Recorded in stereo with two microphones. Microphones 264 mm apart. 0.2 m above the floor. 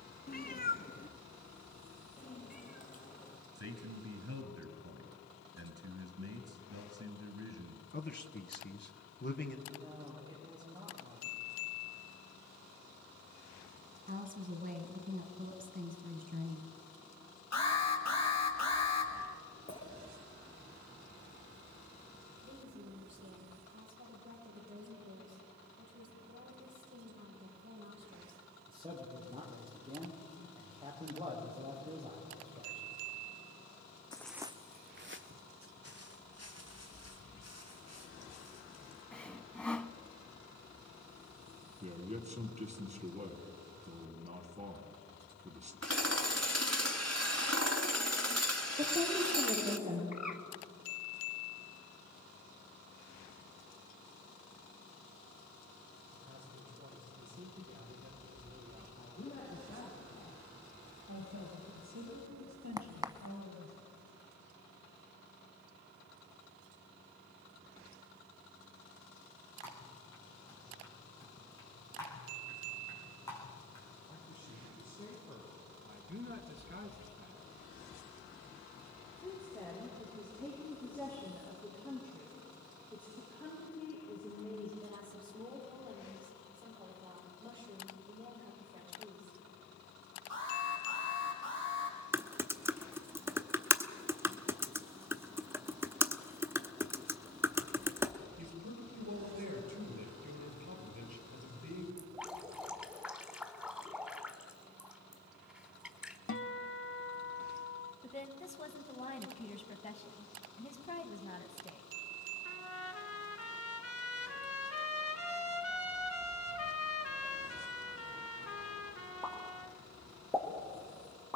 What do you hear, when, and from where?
0.3 s a cat meowing: 35° left (ahead or behind), 0.6 m; by 3.4 s 25° left (ahead or behind), 2.5 m
3.5 s a man speaking: 65° right (ahead or behind), 2.5 m
7.9 s a man speaking: 40° left (ahead or behind), 1.4 m
9.7 s a woman speaking: 15° right (ahead or behind), 6 m
14.1 s a woman speaking: 35° right (ahead or behind), 1.7 m
17.5 s an alarm: 70° left (ahead or behind), 3 m
19.7 s a clink: 30° left (ahead or behind), 9 m
22.4 s a woman speaking: 40° right (ahead or behind), 6 m
28.7 s a man speaking: 20° right (ahead or behind), 6 m
34.1 s footsteps: 15° left (ahead or behind), 0.6 m; by 39.0 s 65° right (ahead or behind), 5 m
39.1 s sawing: 5° left (ahead or behind), 0.7 m
41.8 s a man speaking: 25° right (ahead or behind), 2.5 m
45.8 s hammering: 60° right (ahead or behind), 1.1 m
48.8 s a woman speaking: 20° right (ahead or behind), 3.5 m
50.1 s a bird: 30° left (ahead or behind), 1.0 m
56.1 s a man speaking: 35° right (ahead or behind), 6 m
59.0 s a man speaking: 35° left (ahead or behind), 8.5 m
61.1 s a woman speaking: 75° right (ahead or behind), 3.5 m
62.8 s a crack: 15° right (ahead or behind), 0.7 m
69.6 s typing on a keyboard: 10° left (ahead or behind), 7 m
74.1 s a man speaking: 15° left (ahead or behind), 5.5 m
75.8 s a man speaking: 40° right (ahead or behind), 2 m
79.2 s a woman speaking: 5° left (ahead or behind), 5 m
84.8 s a woman speaking: 15° right (ahead or behind), 6 m
90.3 s an alarm: 65° left (ahead or behind), 5 m
92.1 s typing on a keyboard: 10° right (ahead or behind), 0.8 m
98.4 s a man speaking: 70° right (ahead or behind), 5 m
102.0 s dripping: 5° right (ahead or behind), 1.3 m
106.3 s a guitar: 50° left (ahead or behind), 0.6 m
108.0 s a woman speaking: 25° left (ahead or behind), 1.6 m
112.5 s a trumpet: 55° left (ahead or behind), 2.0 m
119.2 s a pop: centre (ahead or behind), 4.5 m